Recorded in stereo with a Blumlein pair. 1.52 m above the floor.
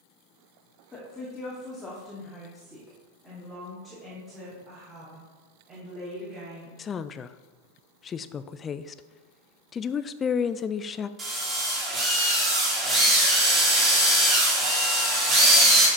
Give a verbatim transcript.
But Frithjof was often homesick and longed to enter a harbour and lead again. Sandra, she spoke with haste, did you experience any shack...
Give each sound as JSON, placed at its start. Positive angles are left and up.
{"t": 0.9, "sound": "a woman speaking", "azimuth_deg": 10, "distance_m": 2.5}
{"t": 6.8, "sound": "a woman speaking", "azimuth_deg": 20, "distance_m": 0.5}
{"t": 11.2, "sound": "a drill", "azimuth_deg": -25, "distance_m": 2.5}